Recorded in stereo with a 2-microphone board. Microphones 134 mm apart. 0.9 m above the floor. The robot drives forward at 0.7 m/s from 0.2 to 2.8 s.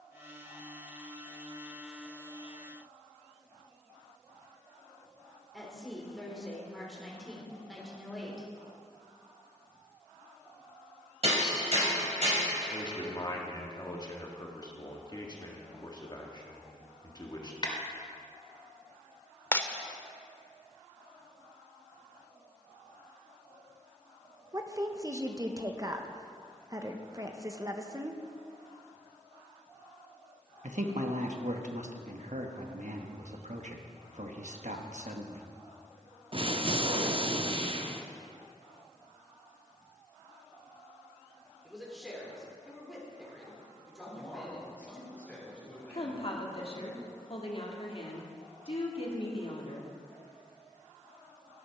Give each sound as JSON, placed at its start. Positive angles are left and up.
{"t": 5.5, "sound": "a woman speaking", "side_deg": 0, "distance_m": 3.0}
{"t": 11.2, "sound": "hammering", "side_deg": -50, "distance_m": 4.5}
{"t": 12.7, "sound": "a man speaking", "side_deg": 30, "distance_m": 1.8}
{"t": 17.6, "sound": "a clap", "side_deg": 35, "distance_m": 2.0}
{"t": 19.5, "sound": "breaking glass", "side_deg": 15, "distance_m": 0.7}
{"t": 24.5, "sound": "a woman speaking", "side_deg": -25, "distance_m": 0.8}
{"t": 30.6, "sound": "a man speaking", "side_deg": -65, "distance_m": 1.1}
{"t": 36.3, "sound": "an explosion", "side_deg": -45, "distance_m": 0.5}
{"t": 41.6, "sound": "a man speaking", "side_deg": 0, "distance_m": 3.5}
{"t": 44.0, "sound": "a man speaking", "side_deg": 10, "distance_m": 5.5}
{"t": 45.9, "sound": "a woman speaking", "side_deg": 45, "distance_m": 1.8}